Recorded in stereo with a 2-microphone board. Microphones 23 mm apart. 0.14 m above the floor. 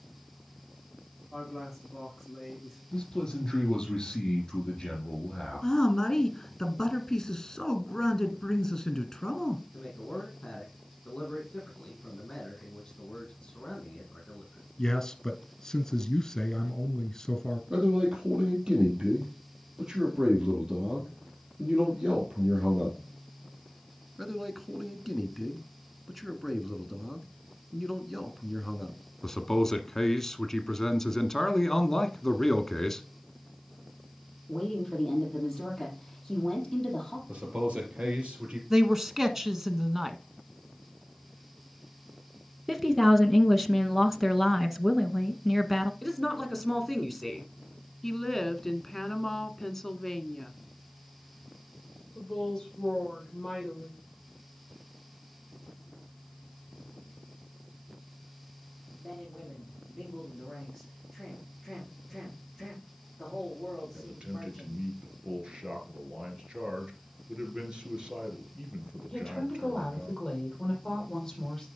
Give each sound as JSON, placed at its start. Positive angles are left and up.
{"t": 1.3, "sound": "a man speaking", "side_deg": 5, "distance_m": 8.0}
{"t": 2.9, "sound": "a man speaking", "side_deg": 35, "distance_m": 6.0}
{"t": 5.6, "sound": "a woman speaking", "side_deg": 25, "distance_m": 1.8}
{"t": 9.7, "sound": "a man speaking", "side_deg": 35, "distance_m": 5.0}
{"t": 14.8, "sound": "a man speaking", "side_deg": 25, "distance_m": 1.4}
{"t": 17.7, "sound": "a man speaking", "side_deg": -40, "distance_m": 3.0}
{"t": 24.2, "sound": "a man speaking", "side_deg": -5, "distance_m": 1.2}
{"t": 29.2, "sound": "a man speaking", "side_deg": 20, "distance_m": 1.1}
{"t": 34.5, "sound": "a woman speaking", "side_deg": 10, "distance_m": 5.0}
{"t": 37.3, "sound": "a man speaking", "side_deg": -65, "distance_m": 3.5}
{"t": 38.7, "sound": "a man speaking", "side_deg": -15, "distance_m": 1.0}
{"t": 42.7, "sound": "a woman speaking", "side_deg": -5, "distance_m": 1.1}
{"t": 46.0, "sound": "a woman speaking", "side_deg": 5, "distance_m": 1.6}
{"t": 48.0, "sound": "a woman speaking", "side_deg": 15, "distance_m": 1.1}
{"t": 52.1, "sound": "a woman speaking", "side_deg": 20, "distance_m": 6.0}
{"t": 59.0, "sound": "a man speaking", "side_deg": 10, "distance_m": 5.5}
{"t": 64.0, "sound": "a man speaking", "side_deg": -45, "distance_m": 2.5}
{"t": 69.1, "sound": "a woman speaking", "side_deg": 20, "distance_m": 5.5}